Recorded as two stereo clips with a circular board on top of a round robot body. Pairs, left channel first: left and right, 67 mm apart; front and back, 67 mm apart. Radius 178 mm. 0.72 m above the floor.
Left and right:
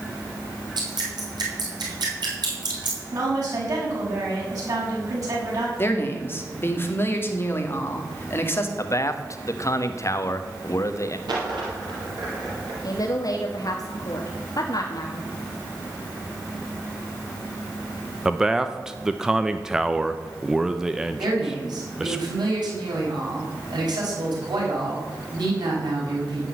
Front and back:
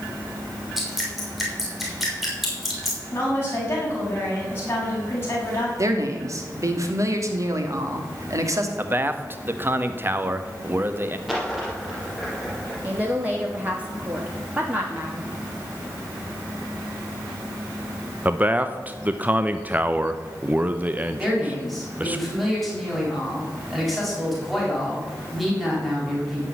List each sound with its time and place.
0.8 s dripping: 90° right, 6.5 m
3.1 s a woman speaking: 55° right, 7 m
5.8 s a man speaking: 145° left, 2.5 m
8.8 s a man speaking: 125° left, 1.3 m
11.3 s a dropped coin: 95° right, 4 m
12.8 s a woman speaking: 115° left, 1.7 m
18.2 s a man speaking: 160° right, 1.0 m
21.2 s a man speaking: 90° right, 6.5 m